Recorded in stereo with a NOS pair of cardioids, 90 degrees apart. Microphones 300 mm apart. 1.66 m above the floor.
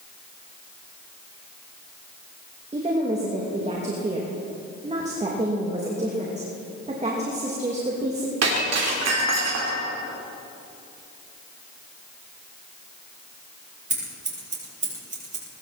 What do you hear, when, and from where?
2.7 s a woman speaking: 25° right, 2.5 m
8.4 s breaking glass: 70° right, 3 m
13.9 s scissors: 25° right, 7.5 m